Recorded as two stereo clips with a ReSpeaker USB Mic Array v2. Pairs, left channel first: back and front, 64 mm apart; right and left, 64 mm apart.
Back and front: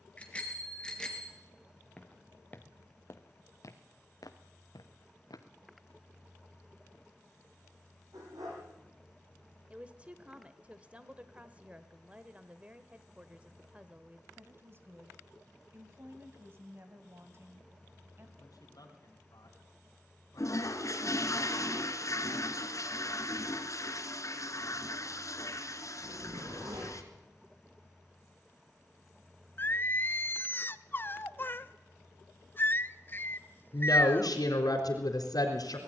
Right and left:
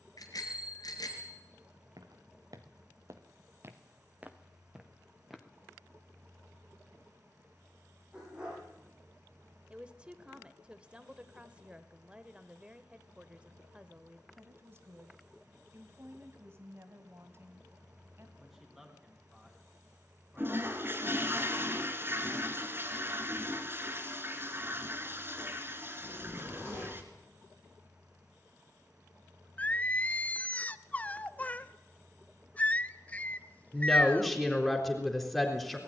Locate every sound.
0.2 s a bicycle bell: 110° right, 3.5 m; by 1.4 s 95° right, 3.5 m
2.0 s footsteps: 105° left, 1.9 m; by 5.5 s 175° right, 2 m
8.1 s a dog barking: 15° left, 7.5 m
9.7 s a woman speaking: 40° left, 1.0 m
14.4 s a woman speaking: 45° left, 2.5 m
18.4 s a man speaking: straight behind, 3 m
20.4 s a toilet flushing: 145° left, 2 m
26.0 s a zipper: 5° left, 8 m
29.6 s singing: 145° right, 0.6 m
33.7 s a woman speaking: 175° right, 4 m